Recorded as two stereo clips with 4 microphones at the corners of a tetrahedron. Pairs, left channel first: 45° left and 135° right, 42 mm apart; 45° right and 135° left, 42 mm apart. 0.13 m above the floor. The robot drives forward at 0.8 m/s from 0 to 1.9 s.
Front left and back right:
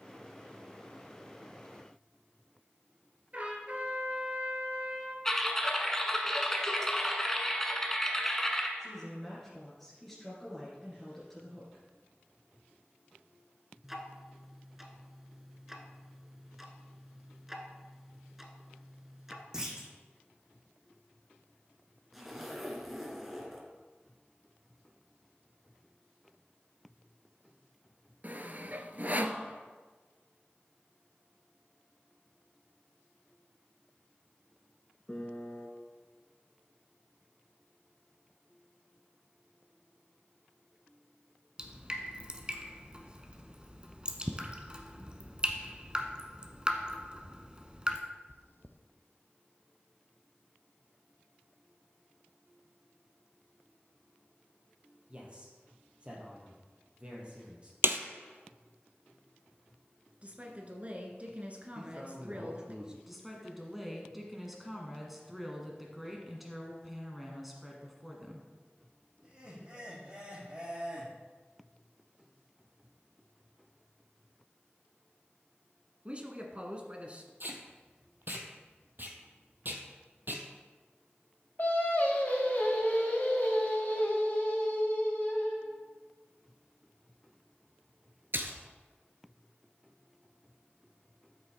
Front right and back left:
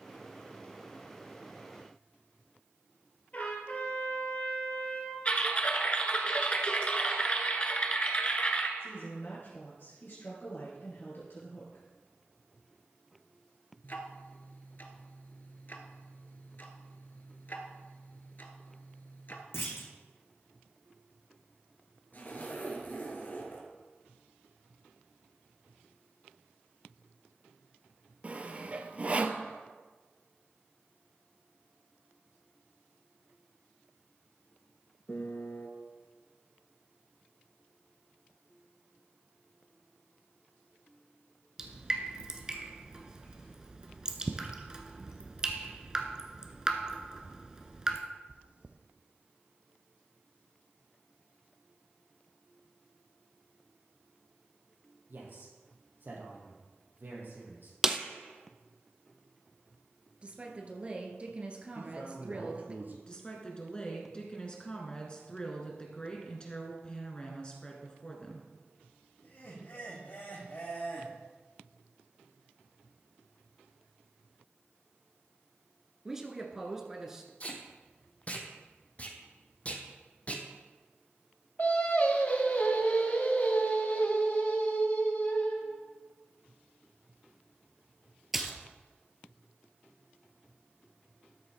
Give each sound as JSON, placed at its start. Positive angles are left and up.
{"t": 3.3, "sound": "a trumpet", "azimuth_deg": -90, "distance_m": 1.8}
{"t": 5.2, "sound": "typing on a keyboard", "azimuth_deg": -20, "distance_m": 1.3}
{"t": 8.8, "sound": "a woman speaking", "azimuth_deg": -40, "distance_m": 2.5}
{"t": 13.8, "sound": "ticking", "azimuth_deg": -55, "distance_m": 1.1}
{"t": 19.5, "sound": "a clunk", "azimuth_deg": -60, "distance_m": 1.8}
{"t": 22.1, "sound": "a zipper", "azimuth_deg": -50, "distance_m": 2.0}
{"t": 28.2, "sound": "sawing", "azimuth_deg": -175, "distance_m": 0.7}
{"t": 35.1, "sound": "a piano", "azimuth_deg": -15, "distance_m": 1.0}
{"t": 41.6, "sound": "dripping", "azimuth_deg": -175, "distance_m": 1.0}
{"t": 48.3, "sound": "chewing", "azimuth_deg": 75, "distance_m": 0.9}
{"t": 55.1, "sound": "a man speaking", "azimuth_deg": 165, "distance_m": 3.5}
{"t": 57.8, "sound": "a snare drum", "azimuth_deg": -150, "distance_m": 0.7}
{"t": 60.2, "sound": "a woman speaking", "azimuth_deg": -175, "distance_m": 1.8}
{"t": 61.8, "sound": "a man speaking", "azimuth_deg": 160, "distance_m": 2.0}
{"t": 63.1, "sound": "a woman speaking", "azimuth_deg": -55, "distance_m": 1.7}
{"t": 69.2, "sound": "laughter", "azimuth_deg": -80, "distance_m": 5.0}
{"t": 76.0, "sound": "a man speaking", "azimuth_deg": -160, "distance_m": 1.5}
{"t": 77.4, "sound": "tape being pulled", "azimuth_deg": -100, "distance_m": 1.4}
{"t": 81.6, "sound": "singing", "azimuth_deg": 0, "distance_m": 4.0}
{"t": 88.3, "sound": "a splash", "azimuth_deg": -140, "distance_m": 1.0}